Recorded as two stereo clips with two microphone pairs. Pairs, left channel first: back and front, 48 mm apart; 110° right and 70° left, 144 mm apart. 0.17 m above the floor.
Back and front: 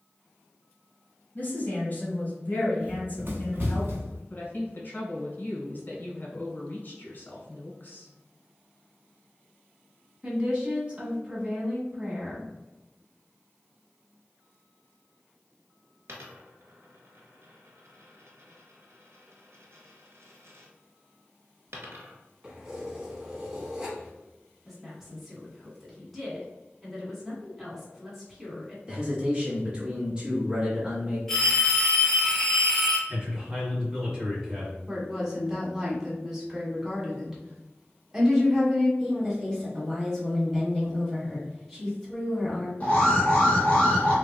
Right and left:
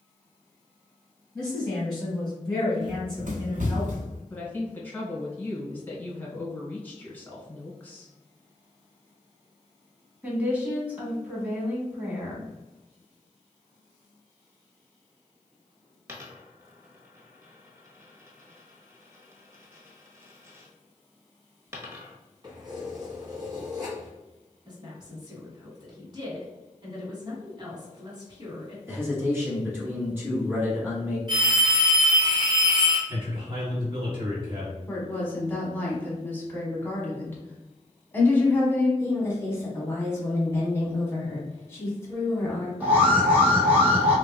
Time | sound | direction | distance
1.4 | a woman speaking | 170° left | 1.9 m
2.8 | running footsteps | 60° left | 0.6 m
4.3 | a woman speaking | straight behind | 1.3 m
10.2 | a woman speaking | 5° left | 1.0 m
16.1 | a dropped coin | straight ahead | 1.0 m
22.4 | keys jangling | 65° left | 1.0 m
24.6 | a woman speaking | 95° left | 1.6 m
28.9 | a man speaking | 30° left | 1.3 m
31.3 | a phone ringing | 105° left | 1.1 m
33.1 | a man speaking | 60° left | 1.8 m
34.9 | a woman speaking | 65° right | 1.1 m
39.0 | a woman speaking | 125° right | 1.5 m
42.8 | an alarm | 145° left | 1.3 m